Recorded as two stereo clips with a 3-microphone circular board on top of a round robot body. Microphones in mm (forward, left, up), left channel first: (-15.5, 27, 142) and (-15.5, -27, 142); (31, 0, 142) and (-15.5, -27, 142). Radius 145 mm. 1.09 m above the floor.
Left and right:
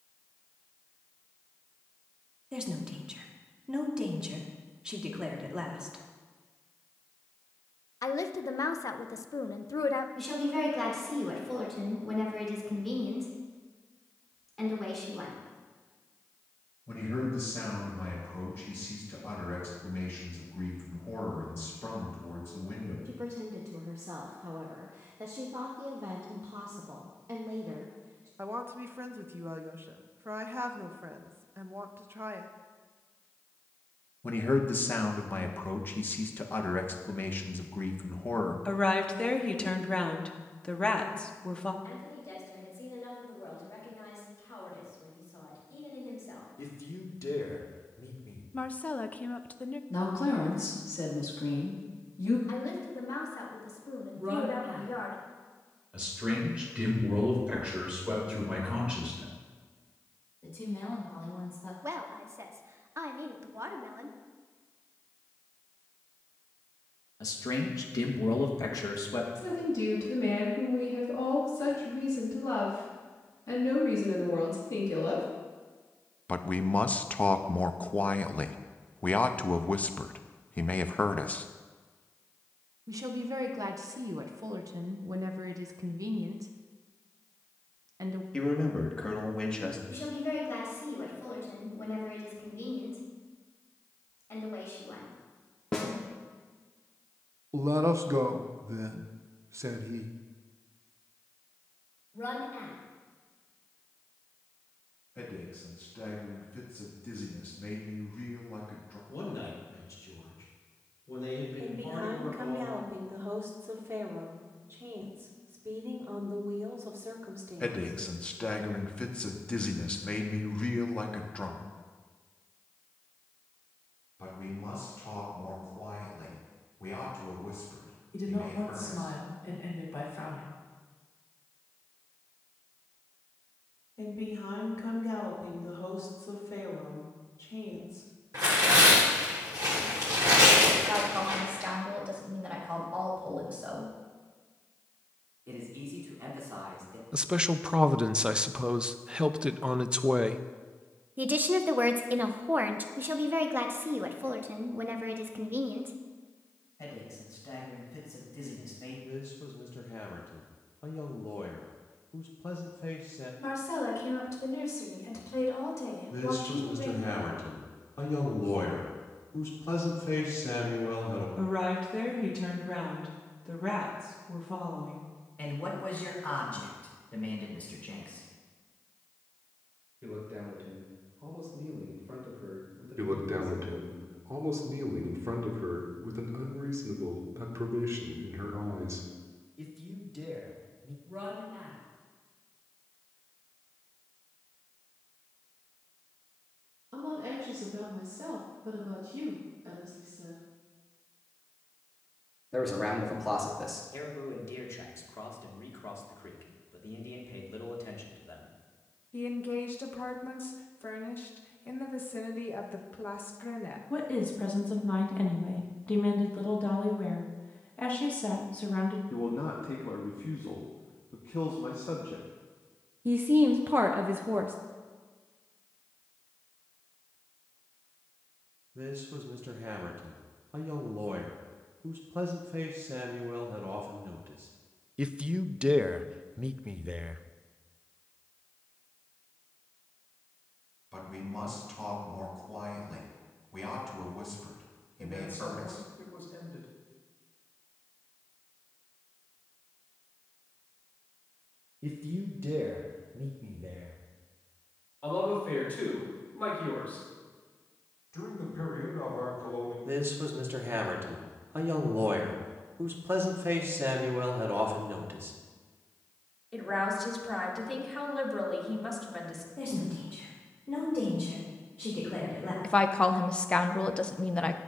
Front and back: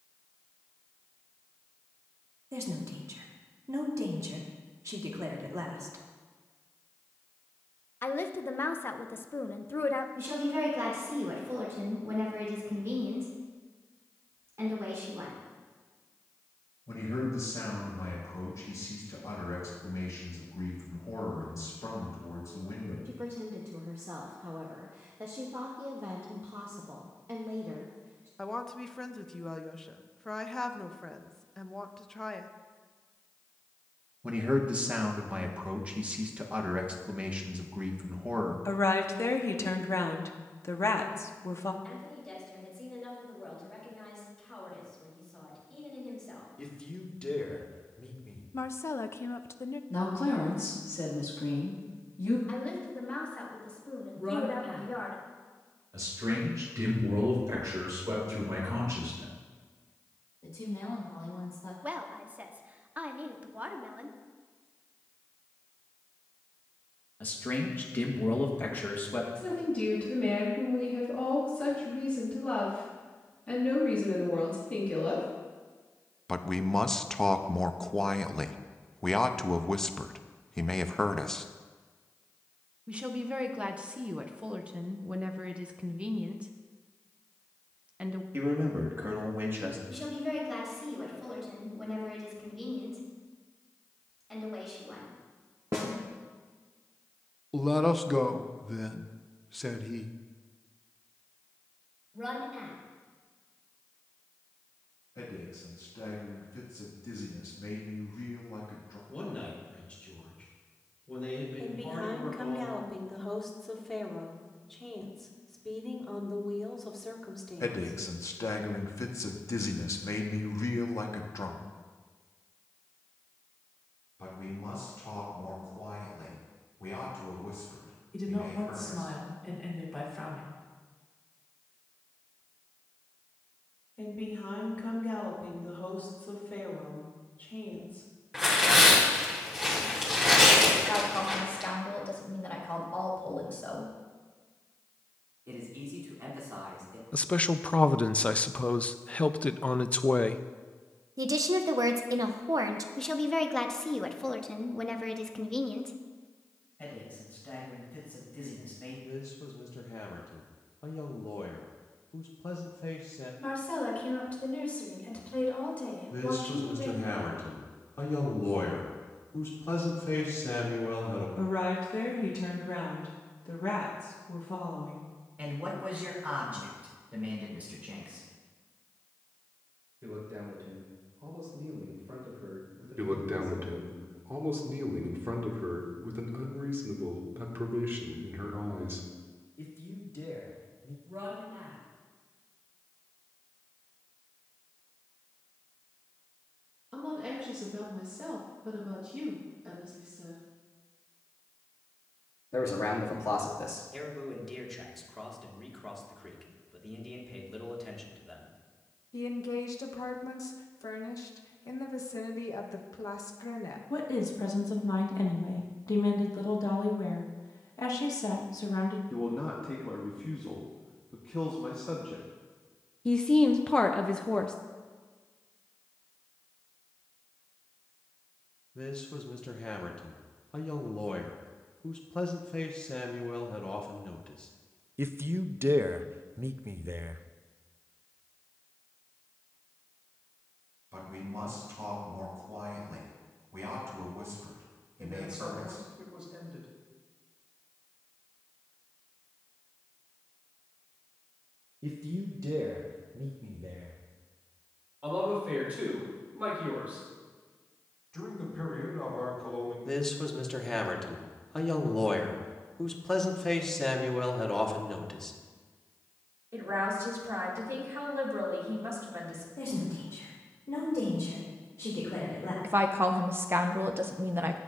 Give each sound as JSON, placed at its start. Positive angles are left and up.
{"t": 2.5, "sound": "a woman speaking", "azimuth_deg": -165, "distance_m": 1.6}
{"t": 8.0, "sound": "a woman speaking", "azimuth_deg": 75, "distance_m": 0.6}
{"t": 10.2, "sound": "a woman speaking", "azimuth_deg": 175, "distance_m": 3.5}
{"t": 16.9, "sound": "a man speaking", "azimuth_deg": 45, "distance_m": 4.0}
{"t": 23.1, "sound": "a woman speaking", "azimuth_deg": -110, "distance_m": 1.0}
{"t": 28.4, "sound": "a woman speaking", "azimuth_deg": -50, "distance_m": 0.7}
{"t": 34.2, "sound": "a man speaking", "azimuth_deg": 145, "distance_m": 0.9}
{"t": 38.6, "sound": "a woman speaking", "azimuth_deg": 20, "distance_m": 1.0}
{"t": 41.8, "sound": "a woman speaking", "azimuth_deg": 105, "distance_m": 4.0}
{"t": 46.6, "sound": "a man speaking", "azimuth_deg": 105, "distance_m": 1.6}
{"t": 48.5, "sound": "a woman speaking", "azimuth_deg": 35, "distance_m": 0.5}
{"t": 49.9, "sound": "a woman speaking", "azimuth_deg": 65, "distance_m": 2.0}
{"t": 52.5, "sound": "a woman speaking", "azimuth_deg": 95, "distance_m": 1.8}
{"t": 54.2, "sound": "a woman speaking", "azimuth_deg": -50, "distance_m": 1.3}
{"t": 55.9, "sound": "a man speaking", "azimuth_deg": -160, "distance_m": 4.5}
{"t": 60.4, "sound": "a woman speaking", "azimuth_deg": 50, "distance_m": 4.0}
{"t": 61.8, "sound": "a woman speaking", "azimuth_deg": -95, "distance_m": 1.1}
{"t": 67.2, "sound": "a man speaking", "azimuth_deg": 85, "distance_m": 1.2}
{"t": 69.3, "sound": "a woman speaking", "azimuth_deg": 95, "distance_m": 1.8}
{"t": 76.3, "sound": "a man speaking", "azimuth_deg": 100, "distance_m": 0.6}
{"t": 82.9, "sound": "a woman speaking", "azimuth_deg": -80, "distance_m": 0.5}
{"t": 88.3, "sound": "a man speaking", "azimuth_deg": 165, "distance_m": 1.5}
{"t": 89.9, "sound": "a woman speaking", "azimuth_deg": 125, "distance_m": 3.5}
{"t": 95.7, "sound": "a snare drum", "azimuth_deg": 160, "distance_m": 0.8}
{"t": 97.5, "sound": "a man speaking", "azimuth_deg": -60, "distance_m": 0.5}
{"t": 102.1, "sound": "a woman speaking", "azimuth_deg": 130, "distance_m": 3.0}
{"t": 105.2, "sound": "a man speaking", "azimuth_deg": 35, "distance_m": 1.9}
{"t": 109.1, "sound": "a man speaking", "azimuth_deg": 95, "distance_m": 3.5}
{"t": 111.6, "sound": "a woman speaking", "azimuth_deg": -55, "distance_m": 1.9}
{"t": 117.6, "sound": "a man speaking", "azimuth_deg": 20, "distance_m": 1.2}
{"t": 124.2, "sound": "a man speaking", "azimuth_deg": 60, "distance_m": 2.0}
{"t": 128.1, "sound": "a woman speaking", "azimuth_deg": 115, "distance_m": 3.0}
{"t": 134.0, "sound": "a woman speaking", "azimuth_deg": 90, "distance_m": 2.5}
{"t": 138.3, "sound": "tearing paper", "azimuth_deg": -70, "distance_m": 1.3}
{"t": 140.8, "sound": "a woman speaking", "azimuth_deg": -30, "distance_m": 1.9}
{"t": 145.5, "sound": "a man speaking", "azimuth_deg": -120, "distance_m": 2.5}
{"t": 147.1, "sound": "a man speaking", "azimuth_deg": -25, "distance_m": 0.5}
{"t": 151.2, "sound": "a woman speaking", "azimuth_deg": -150, "distance_m": 0.6}
{"t": 153.0, "sound": "a woman speaking", "azimuth_deg": -50, "distance_m": 1.0}
{"t": 156.8, "sound": "a man speaking", "azimuth_deg": 90, "distance_m": 4.0}
{"t": 159.0, "sound": "a man speaking", "azimuth_deg": 50, "distance_m": 0.8}
{"t": 163.4, "sound": "a woman speaking", "azimuth_deg": 95, "distance_m": 2.5}
{"t": 166.1, "sound": "a man speaking", "azimuth_deg": 65, "distance_m": 2.5}
{"t": 171.4, "sound": "a woman speaking", "azimuth_deg": 15, "distance_m": 1.3}
{"t": 175.4, "sound": "a man speaking", "azimuth_deg": 150, "distance_m": 3.0}
{"t": 180.0, "sound": "a man speaking", "azimuth_deg": -140, "distance_m": 4.0}
{"t": 183.0, "sound": "a man speaking", "azimuth_deg": -105, "distance_m": 1.6}
{"t": 189.6, "sound": "a man speaking", "azimuth_deg": -5, "distance_m": 2.0}
{"t": 191.1, "sound": "a woman speaking", "azimuth_deg": -135, "distance_m": 3.5}
{"t": 196.9, "sound": "a woman speaking", "azimuth_deg": -85, "distance_m": 1.3}
{"t": 202.5, "sound": "a man speaking", "azimuth_deg": 0, "distance_m": 2.0}
{"t": 203.9, "sound": "a man speaking", "azimuth_deg": 115, "distance_m": 1.7}
{"t": 209.1, "sound": "a woman speaking", "azimuth_deg": 35, "distance_m": 0.9}
{"t": 213.9, "sound": "a woman speaking", "azimuth_deg": 25, "distance_m": 1.2}
{"t": 219.1, "sound": "a man speaking", "azimuth_deg": 100, "distance_m": 1.1}
{"t": 223.1, "sound": "a woman speaking", "azimuth_deg": -45, "distance_m": 0.6}
{"t": 228.8, "sound": "a man speaking", "azimuth_deg": -45, "distance_m": 0.6}
{"t": 235.0, "sound": "a man speaking", "azimuth_deg": -155, "distance_m": 0.6}
{"t": 240.9, "sound": "a man speaking", "azimuth_deg": 180, "distance_m": 3.5}
{"t": 245.0, "sound": "a woman speaking", "azimuth_deg": 140, "distance_m": 2.5}
{"t": 251.8, "sound": "a man speaking", "azimuth_deg": -135, "distance_m": 0.7}
{"t": 255.0, "sound": "a man speaking", "azimuth_deg": 150, "distance_m": 3.5}
{"t": 258.1, "sound": "a man speaking", "azimuth_deg": 110, "distance_m": 4.0}
{"t": 259.9, "sound": "a man speaking", "azimuth_deg": -50, "distance_m": 1.3}
{"t": 266.5, "sound": "a woman speaking", "azimuth_deg": 175, "distance_m": 2.0}
{"t": 269.6, "sound": "a woman speaking", "azimuth_deg": 40, "distance_m": 2.5}
{"t": 272.6, "sound": "a woman speaking", "azimuth_deg": 160, "distance_m": 0.5}